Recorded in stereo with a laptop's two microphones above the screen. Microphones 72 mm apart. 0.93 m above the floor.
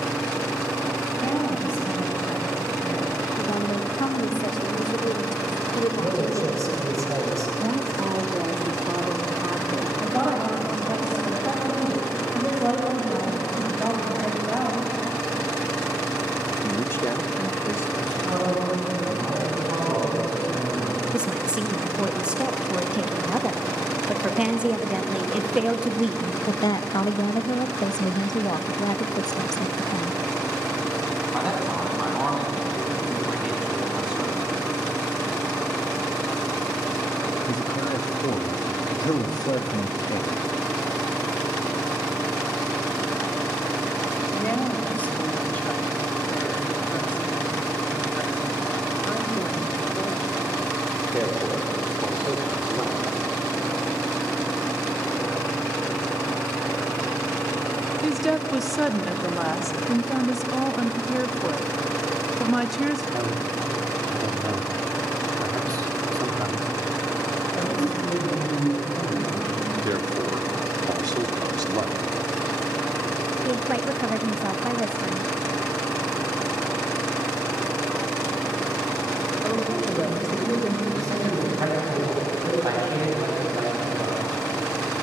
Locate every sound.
1.1 s a woman speaking: 35° left (ahead or behind), 6.5 m
3.4 s a woman speaking: 85° left, 1.8 m
6.0 s a man speaking: 45° right (ahead or behind), 5 m
7.6 s a woman speaking: 40° right (ahead or behind), 2.0 m
10.0 s a woman speaking: 10° right (ahead or behind), 4.5 m
16.6 s a man speaking: 35° left (ahead or behind), 1.1 m
18.0 s a man speaking: 75° right (ahead or behind), 8 m
21.1 s a woman speaking: 15° right (ahead or behind), 1.4 m
26.5 s a woman speaking: 70° left (ahead or behind), 0.8 m
31.3 s a man speaking: 10° right (ahead or behind), 6.5 m
37.5 s a man speaking: 75° left (ahead or behind), 1.1 m
44.3 s a woman speaking: 25° left (ahead or behind), 2.5 m
51.1 s a man speaking: 20° right (ahead or behind), 3 m
58.0 s a woman speaking: 5° right (ahead or behind), 1.2 m
63.1 s a man speaking: 55° right (ahead or behind), 1.8 m
67.5 s a man speaking: 60° left (ahead or behind), 6.5 m
69.8 s a man speaking: 65° right (ahead or behind), 1.8 m
73.5 s a woman speaking: 30° right (ahead or behind), 0.6 m
79.4 s a woman speaking: centre (ahead or behind), 5 m
80.9 s a man speaking: 55° right (ahead or behind), 7.5 m